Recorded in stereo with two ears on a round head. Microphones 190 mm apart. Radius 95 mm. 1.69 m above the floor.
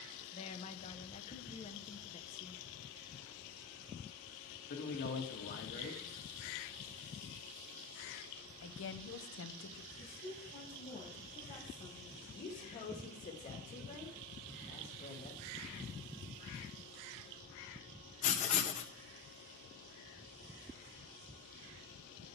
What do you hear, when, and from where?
0.3 s a woman speaking: 30° left (ahead or behind), 0.9 m
4.7 s a man speaking: 50° left (ahead or behind), 2 m
8.6 s a woman speaking: 70° left (ahead or behind), 1.2 m
9.9 s a woman speaking: 35° left (ahead or behind), 6 m
12.2 s a woman speaking: 40° left (ahead or behind), 2.0 m
18.2 s writing: 35° left (ahead or behind), 1.1 m